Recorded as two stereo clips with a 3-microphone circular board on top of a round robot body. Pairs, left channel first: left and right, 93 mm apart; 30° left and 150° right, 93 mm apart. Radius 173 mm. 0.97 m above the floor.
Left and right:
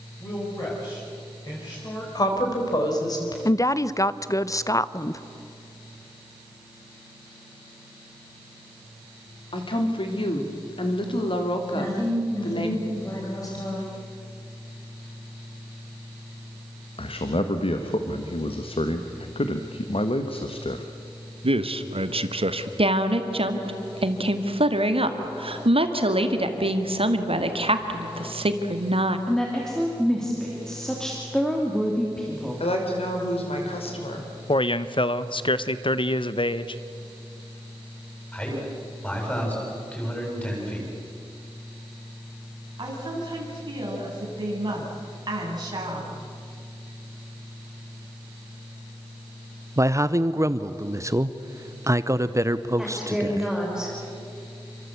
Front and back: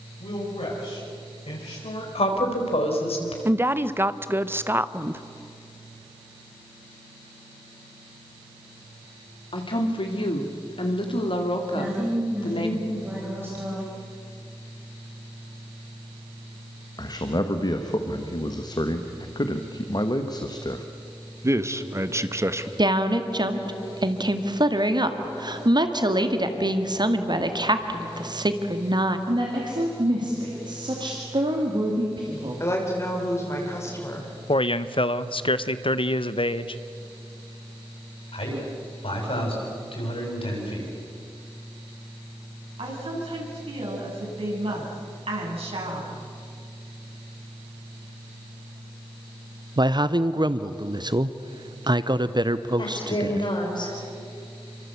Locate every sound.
0.2 s a man speaking: 40° left, 6 m
2.1 s a woman speaking: 40° left, 4 m
3.5 s a woman speaking: 145° left, 0.8 m
9.5 s a woman speaking: 60° left, 3 m
11.7 s a woman speaking: 140° left, 5 m
17.0 s a man speaking: 75° left, 1.4 m
21.4 s a man speaking: 90° right, 1.6 m
22.8 s a woman speaking: 110° right, 2 m
29.3 s a woman speaking: 175° left, 3 m
32.6 s a woman speaking: 90° left, 5 m
34.5 s a man speaking: 60° left, 0.8 m
38.3 s a man speaking: 15° left, 8.5 m
42.8 s a woman speaking: 135° right, 8 m
49.8 s a man speaking: 140° right, 0.9 m
52.8 s a woman speaking: straight ahead, 6 m